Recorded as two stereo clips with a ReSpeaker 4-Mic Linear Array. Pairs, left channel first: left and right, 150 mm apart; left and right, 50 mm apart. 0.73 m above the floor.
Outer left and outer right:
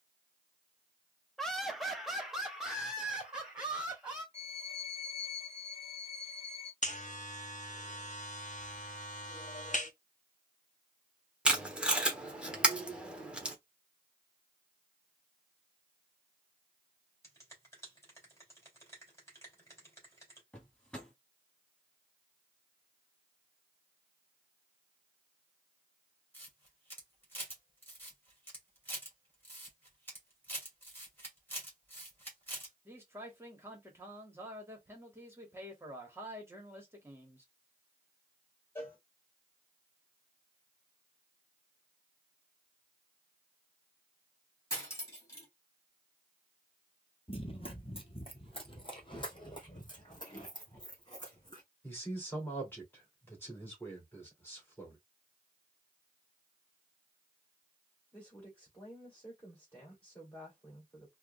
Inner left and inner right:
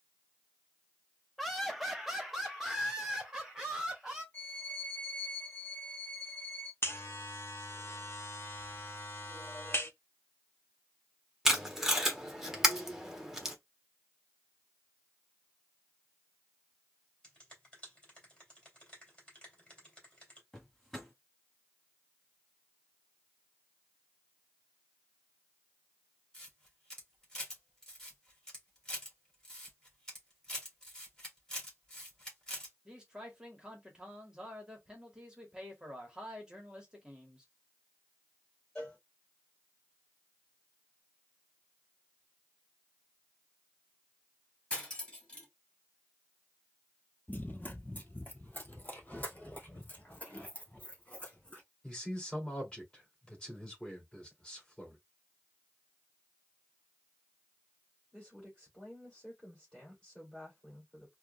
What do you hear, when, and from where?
1.4 s laughter: centre (ahead or behind), 1.0 m; by 4.2 s 5° right (ahead or behind), 3 m
4.3 s a violin: 45° left (ahead or behind), 0.9 m
6.8 s a buzzer: 55° left (ahead or behind), 0.8 m
11.4 s tape being pulled: 10° right (ahead or behind), 1.1 m
17.2 s a finger snap: 20° left (ahead or behind), 2.5 m
20.5 s a drawer: 5° left (ahead or behind), 1.7 m
26.3 s a camera shutter: 10° left (ahead or behind), 2.5 m
32.9 s a man speaking: 15° right (ahead or behind), 1.5 m
38.8 s a cowbell: 15° left (ahead or behind), 2.5 m
44.7 s cutlery clinking: 15° left (ahead or behind), 3 m
47.3 s running footsteps: 35° left (ahead or behind), 0.8 m; by 51.6 s 25° left (ahead or behind), 2.5 m
51.8 s a man speaking: 10° left (ahead or behind), 2.5 m
58.1 s a woman speaking: 10° left (ahead or behind), 3 m